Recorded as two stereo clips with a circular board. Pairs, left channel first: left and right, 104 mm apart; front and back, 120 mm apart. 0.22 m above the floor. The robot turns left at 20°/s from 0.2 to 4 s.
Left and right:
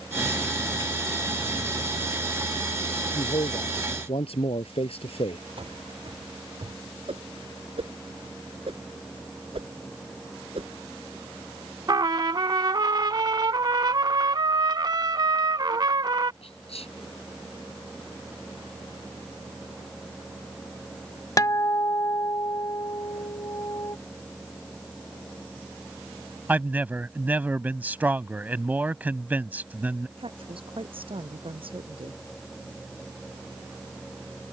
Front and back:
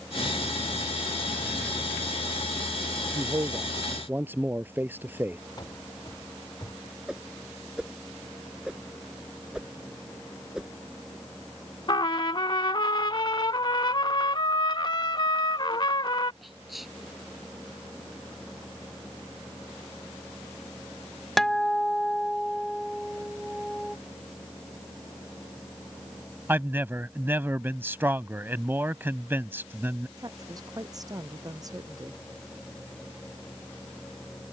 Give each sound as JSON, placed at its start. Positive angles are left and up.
{"t": 3.1, "sound": "a man speaking", "azimuth_deg": 125}
{"t": 5.6, "sound": "running footsteps", "azimuth_deg": -55}
{"t": 7.1, "sound": "a whoosh", "azimuth_deg": -95}
{"t": 11.9, "sound": "a trumpet", "azimuth_deg": -45}
{"t": 16.4, "sound": "whispering", "azimuth_deg": 90}
{"t": 21.4, "sound": "a guitar", "azimuth_deg": 85}
{"t": 26.5, "sound": "a man speaking", "azimuth_deg": -135}
{"t": 30.2, "sound": "a woman speaking", "azimuth_deg": -120}